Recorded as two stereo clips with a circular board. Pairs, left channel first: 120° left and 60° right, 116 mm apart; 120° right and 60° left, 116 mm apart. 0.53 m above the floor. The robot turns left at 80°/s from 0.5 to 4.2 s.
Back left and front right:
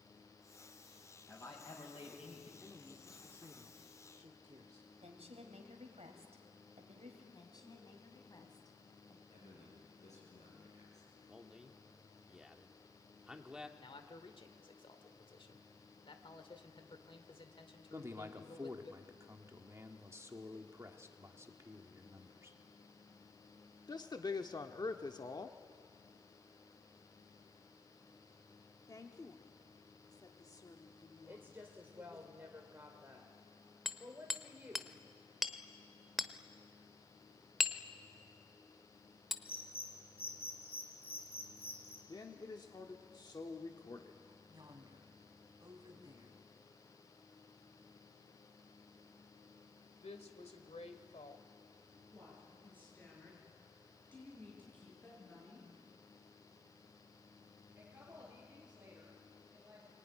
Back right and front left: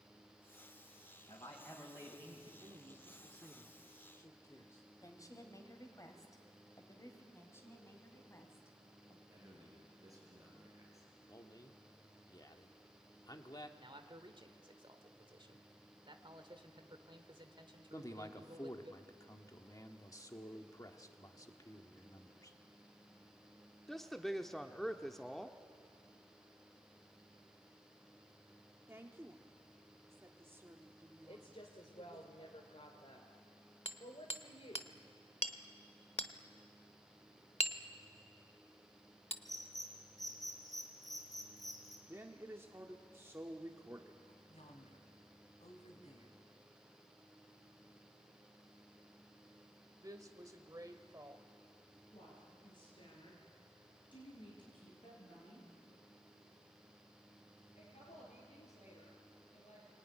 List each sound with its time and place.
1.3 s a man speaking: 165° right, 4 m; by 2.5 s 95° left, 4 m
2.6 s a man speaking: 60° left, 1.6 m; by 4.9 s 65° right, 1.6 m
5.0 s a woman speaking: 65° right, 3 m
7.3 s a woman speaking: 175° left, 3.5 m
9.3 s a man speaking: 120° left, 8.5 m
11.3 s a man speaking: 140° right, 1.3 m
13.8 s a man speaking: 95° left, 1.7 m
17.9 s a man speaking: 100° right, 1.4 m
23.9 s a woman speaking: 155° left, 0.8 m
28.9 s a woman speaking: 105° left, 1.2 m
31.3 s a woman speaking: 130° right, 1.8 m
33.9 s hammering: 150° right, 0.9 m
39.5 s a bird: 150° left, 2.5 m
42.1 s a man speaking: 110° left, 1.2 m
44.3 s a woman speaking: 115° right, 4 m
50.0 s a woman speaking: 115° left, 1.8 m
52.1 s a woman speaking: 165° right, 8 m
57.8 s a woman speaking: 140° right, 8 m